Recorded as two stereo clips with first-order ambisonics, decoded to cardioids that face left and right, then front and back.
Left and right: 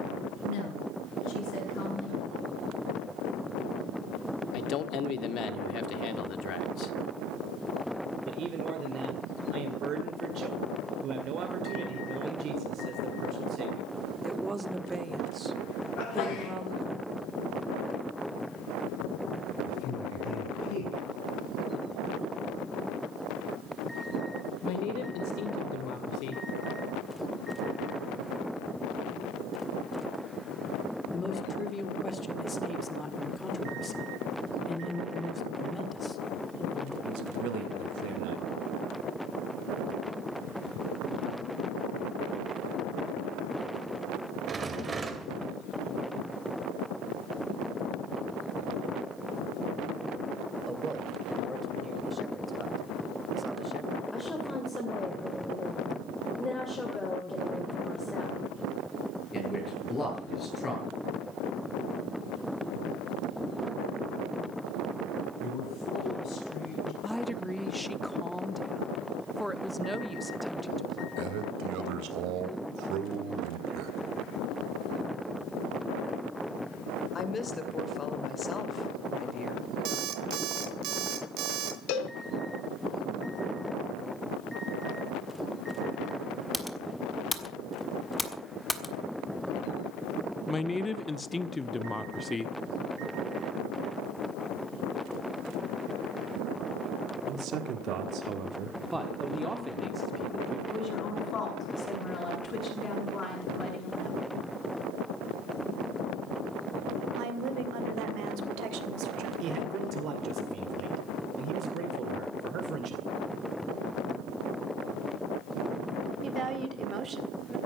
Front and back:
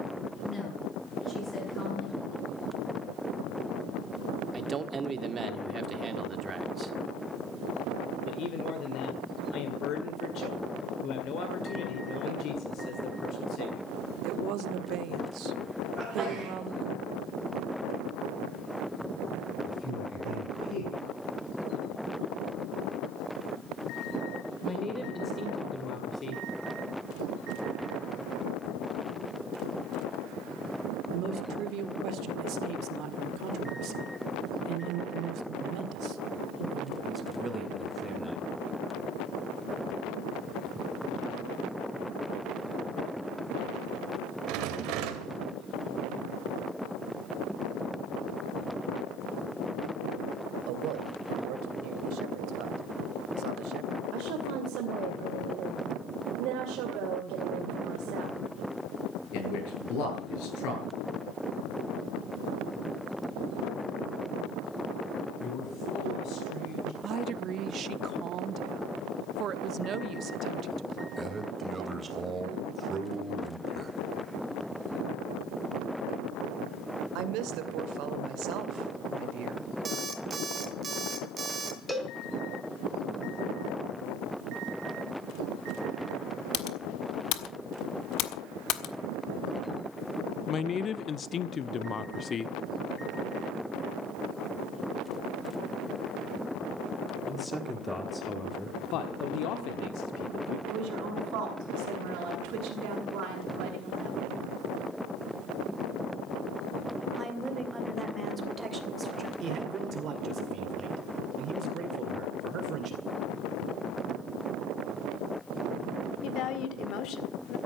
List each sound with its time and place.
0.4 s a woman speaking: 70° left, 8 m
4.5 s a man speaking: 120° left, 1.4 m
8.3 s a man speaking: 45° right, 1.7 m
14.2 s a woman speaking: 160° right, 1.3 m
15.9 s a sneeze: 105° left, 5 m
19.6 s a man speaking: 65° left, 6 m
24.6 s a man speaking: 70° left, 2 m
31.1 s a man speaking: 160° left, 1.8 m
37.0 s a man speaking: 90° right, 3 m
44.5 s a rattle: 160° right, 2 m
50.7 s a man speaking: 170° right, 2.5 m
54.1 s a woman speaking: 170° left, 2.5 m
59.3 s a man speaking: 15° left, 8.5 m
65.4 s a man speaking: 45° left, 5 m
67.0 s a woman speaking: straight behind, 0.7 m
71.2 s a man speaking: 110° right, 3 m
77.2 s a woman speaking: 160° left, 2 m
79.8 s an alarm clock: 110° right, 3 m
81.9 s a cowbell: 85° left, 3 m
86.5 s typing on a keyboard: 10° left, 1.4 m
90.5 s a man speaking: 25° left, 0.6 m
97.3 s a man speaking: 80° right, 1.6 m
98.9 s a man speaking: 15° right, 1.2 m
100.7 s a woman speaking: 150° left, 6.5 m
107.2 s a woman speaking: 105° right, 3 m
109.4 s a man speaking: 135° right, 2.5 m
116.2 s a woman speaking: 30° right, 2 m